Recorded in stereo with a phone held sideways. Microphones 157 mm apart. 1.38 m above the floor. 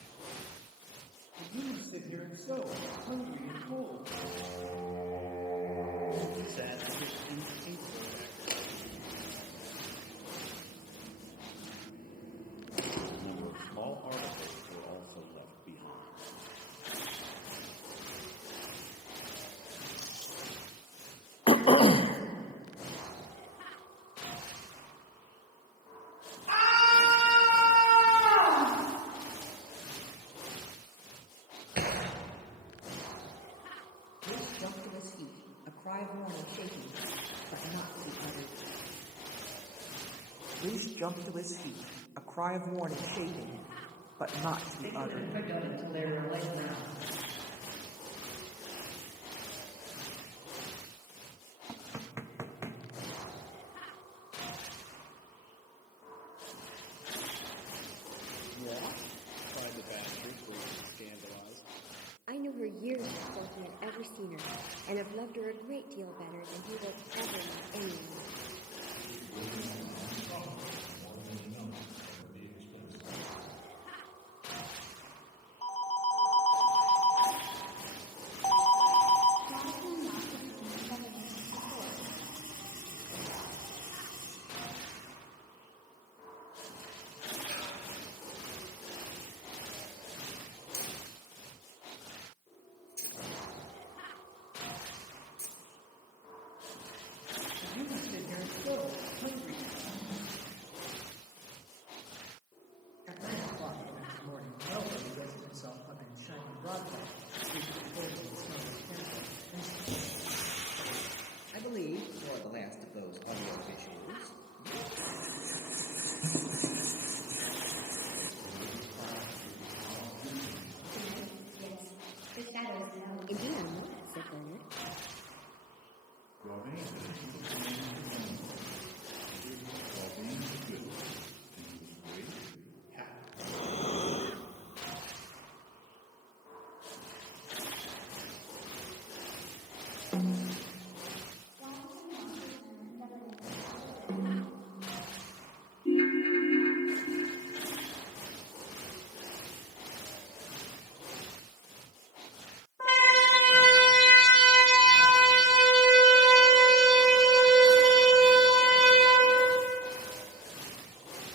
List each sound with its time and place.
1.4 s a man speaking: 35° right (ahead or behind), 2 m
4.1 s singing: 25° left (ahead or behind), 1.7 m
6.4 s a man speaking: 65° right (ahead or behind), 1.2 m
8.5 s a door slam: 60° left (ahead or behind), 1.4 m
13.2 s a man speaking: 60° left (ahead or behind), 1.1 m
19.9 s chewing: 5° left (ahead or behind), 5.5 m
21.5 s throat clearing: 35° left (ahead or behind), 0.6 m
26.5 s a scream: 45° right (ahead or behind), 8 m
31.8 s a gunshot: 75° right (ahead or behind), 1.6 m
34.2 s a woman speaking: 70° left (ahead or behind), 1.2 m
40.6 s a woman speaking: 15° right (ahead or behind), 1.0 m
44.8 s a man speaking: 80° right, 4 m
51.7 s knocking: 15° right (ahead or behind), 0.8 m
58.4 s a man speaking: 55° left (ahead or behind), 0.8 m
62.3 s a woman speaking: 65° right (ahead or behind), 0.6 m
69.0 s a man speaking: 45° left (ahead or behind), 3 m
75.6 s a phone ringing: 40° left (ahead or behind), 0.7 m
79.5 s a woman speaking: 10° left (ahead or behind), 3 m
81.0 s cutlery clinking: 55° right (ahead or behind), 6.5 m
87.5 s breathing: 85° right, 4 m
90.7 s crumpling: 75° left (ahead or behind), 2.0 m
97.6 s a man speaking: 70° right (ahead or behind), 2.5 m
99.6 s a drawer: 5° right (ahead or behind), 0.8 m
103.1 s a man speaking: 20° right (ahead or behind), 2.5 m
109.9 s breaking glass: 45° right (ahead or behind), 2.5 m
111.5 s a man speaking: 85° left, 1.3 m
115.0 s scissors: 15° right (ahead or behind), 0.9 m
118.4 s a man speaking: 25° right (ahead or behind), 3 m
121.0 s a woman speaking: 55° right (ahead or behind), 2.5 m
123.3 s a woman speaking: 60° left (ahead or behind), 0.7 m
126.4 s a man speaking: 65° right (ahead or behind), 2.5 m
133.3 s breathing: 45° left (ahead or behind), 0.5 m
140.1 s a snare drum: centre (ahead or behind), 1.2 m
141.6 s a woman speaking: 35° right (ahead or behind), 4.5 m
144.1 s a snare drum: 25° right (ahead or behind), 3.5 m
145.8 s a ringtone: 35° left (ahead or behind), 0.5 m
152.8 s a siren: 15° left (ahead or behind), 2.5 m; by 159.6 s 5° right (ahead or behind), 9.5 m